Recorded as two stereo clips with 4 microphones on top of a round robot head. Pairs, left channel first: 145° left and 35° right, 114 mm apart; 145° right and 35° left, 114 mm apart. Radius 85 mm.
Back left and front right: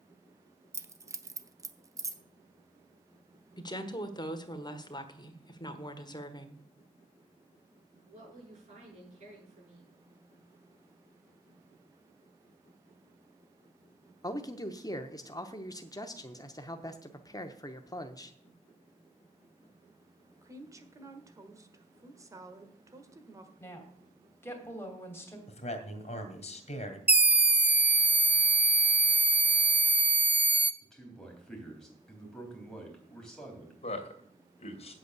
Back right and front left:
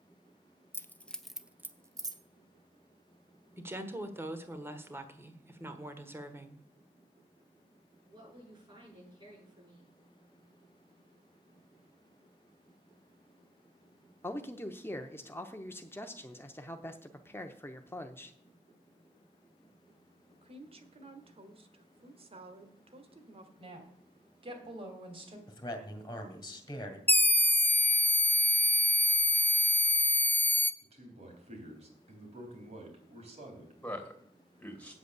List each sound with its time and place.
0.7 s keys jangling: 90° right, 0.9 m; by 2.2 s 10° left, 0.9 m
3.6 s a woman speaking: 100° left, 1.5 m
8.1 s a woman speaking: 15° right, 7.5 m
14.2 s a man speaking: 165° left, 0.8 m
20.4 s a woman speaking: 20° left, 1.5 m
23.6 s a woman speaking: 75° left, 3 m
25.5 s a man speaking: 155° left, 1.8 m
27.1 s a scream: 95° right, 0.8 m
30.8 s a man speaking: 60° left, 3.5 m
33.8 s a man speaking: 140° left, 2.5 m